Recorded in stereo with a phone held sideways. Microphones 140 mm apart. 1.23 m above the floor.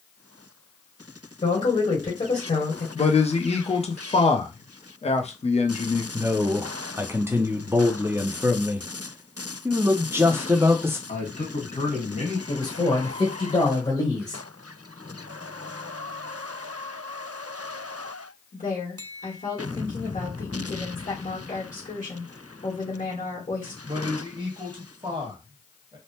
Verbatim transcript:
So Uncle Wiggily picked up a stone. And... But is he equal to five? Asked the engineer. No, I continued boldly and firmly. You look just about the... Sp- I took return in many. It was for a fifty dollar valise. There, I fell to thinking about the incidents that marked our excursion over the Manor Oyster. But is he equal to five?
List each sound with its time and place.
1.4 s a man speaking: 65° left (ahead or behind), 1.6 m
3.0 s a man speaking: 50° left (ahead or behind), 0.6 m
6.1 s a man speaking: 15° right (ahead or behind), 0.6 m
11.1 s a man speaking: 55° left (ahead or behind), 1.6 m
12.5 s a man speaking: 40° left (ahead or behind), 1.0 m
18.5 s a woman speaking: 65° left (ahead or behind), 1.4 m
23.9 s a man speaking: 35° right (ahead or behind), 1.3 m